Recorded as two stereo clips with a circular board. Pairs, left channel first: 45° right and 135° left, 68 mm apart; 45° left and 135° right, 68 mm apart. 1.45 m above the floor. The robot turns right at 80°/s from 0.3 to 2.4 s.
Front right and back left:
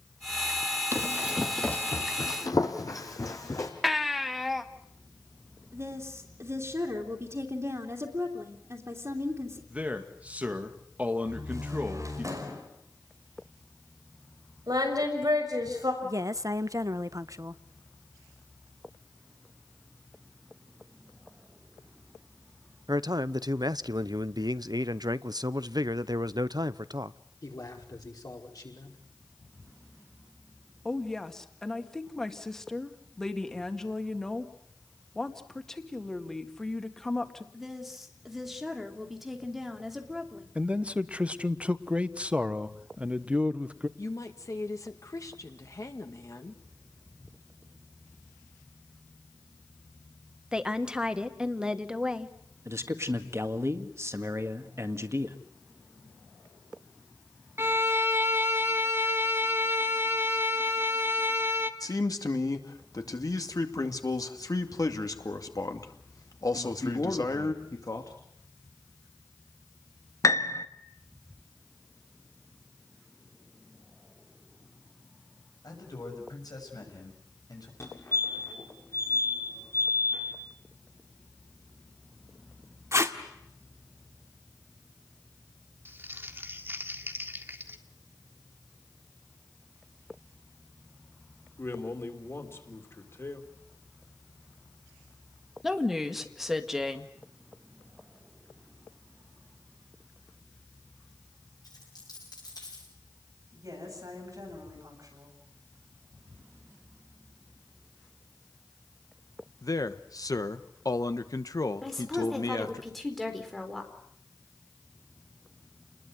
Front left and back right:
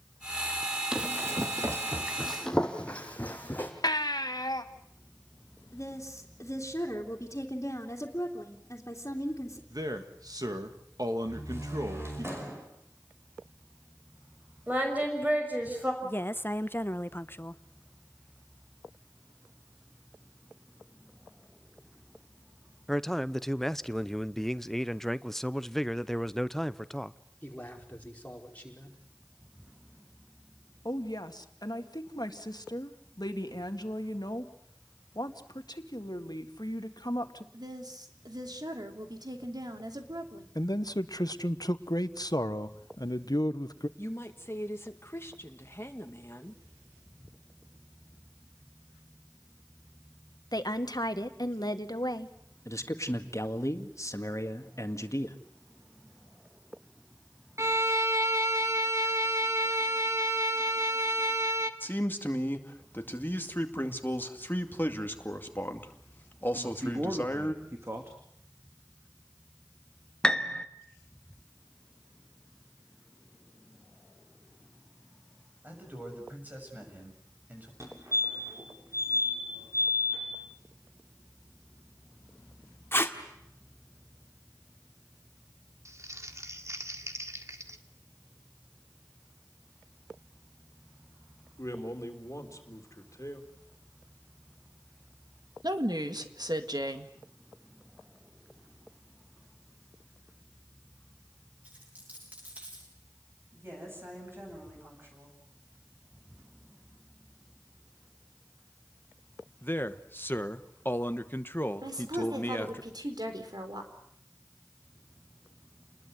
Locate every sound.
0.9 s running footsteps: 150° left, 2.0 m; by 3.7 s 15° right, 4 m
3.8 s a baby crying: 45° left, 1.3 m
5.7 s a woman speaking: 90° left, 3 m
9.7 s a man speaking: 155° right, 2.5 m
11.2 s a door slam: 175° left, 5.5 m
14.7 s singing: 160° left, 6 m
16.0 s a woman speaking: 100° left, 0.8 m
22.9 s a man speaking: 130° left, 0.7 m
27.4 s a man speaking: 20° right, 5 m
30.9 s a woman speaking: 40° left, 2 m
37.5 s a woman speaking: 140° right, 3 m
40.5 s a man speaking: 60° left, 1.1 m
44.0 s a woman speaking: 5° right, 2 m
50.5 s a woman speaking: 55° left, 1.6 m
52.6 s a man speaking: 85° left, 1.8 m
57.6 s a violin: 175° right, 1.2 m
61.8 s a man speaking: 15° right, 2.5 m
66.5 s a man speaking: 80° right, 2.5 m
70.2 s a piano: 30° right, 1.0 m
75.6 s a man speaking: 70° right, 7 m
77.8 s a fire alarm: 90° right, 7.5 m
82.9 s tape being pulled: 95° left, 1.7 m
85.8 s crumpling: 170° right, 1.8 m
91.6 s a man speaking: 5° left, 3.5 m
95.6 s a woman speaking: 140° right, 2.0 m
101.6 s a dropped coin: 65° right, 9.5 m
103.5 s a woman speaking: 170° left, 10 m
109.6 s a man speaking: 15° right, 1.2 m
111.8 s a woman speaking: 135° right, 4.5 m